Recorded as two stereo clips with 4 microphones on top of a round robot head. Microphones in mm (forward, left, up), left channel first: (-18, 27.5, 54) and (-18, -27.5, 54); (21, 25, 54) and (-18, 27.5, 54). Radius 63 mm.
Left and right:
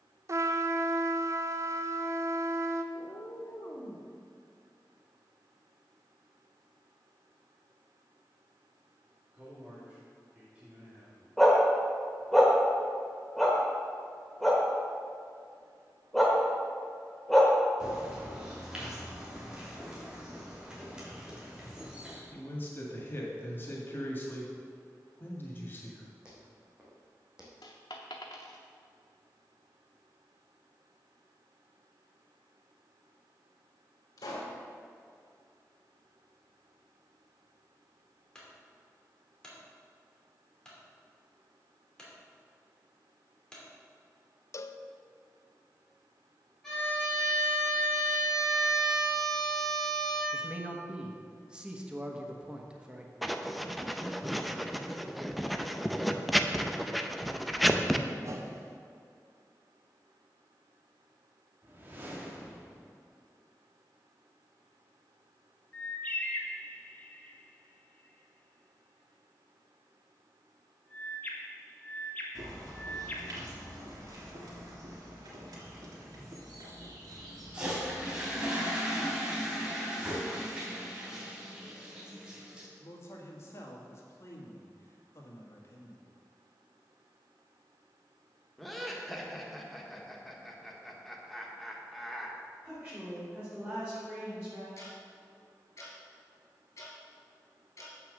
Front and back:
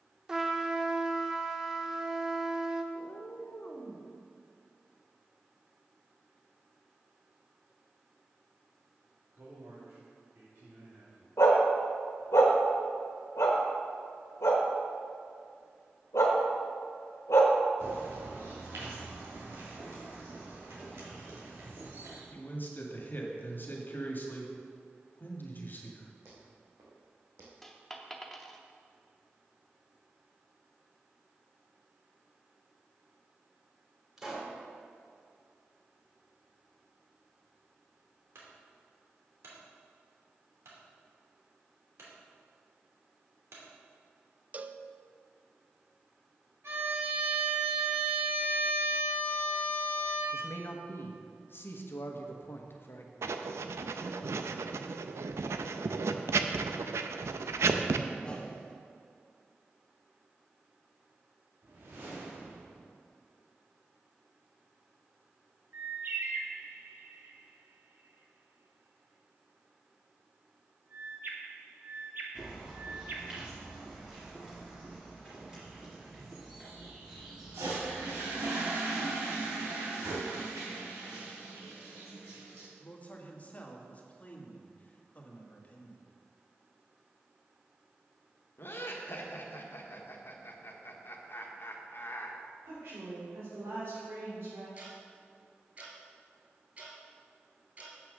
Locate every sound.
0.3 s a trumpet: 110° right, 0.7 m
2.9 s a cat meowing: 45° left, 1.3 m
9.3 s a man speaking: 155° right, 3 m
11.4 s a dog barking: 5° left, 1.1 m
17.8 s a bird: 165° right, 3 m
22.3 s a man speaking: 35° left, 2.0 m
26.2 s footsteps: 160° right, 4 m; by 27.5 s 170° right, 3 m
27.6 s a dropped coin: 80° left, 0.6 m
34.2 s a pop: 105° left, 2.5 m
38.4 s a clunk: 170° left, 2.5 m
44.5 s a cowbell: 125° left, 0.5 m
46.6 s a violin: 170° left, 3.5 m
50.3 s a man speaking: 15° right, 1.2 m
53.2 s writing: straight behind, 0.5 m
58.2 s a whoosh: 65° right, 0.9 m
61.6 s a whoosh: 145° right, 1.8 m
65.7 s a bird: 150° left, 1.4 m
72.3 s a bird: 105° right, 3 m
77.5 s a toilet flushing: 165° right, 3 m
82.8 s a man speaking: 50° left, 1.8 m
88.6 s laughter: 5° left, 1.5 m
92.6 s a woman speaking: 160° right, 4 m
94.8 s ticking: 125° left, 3 m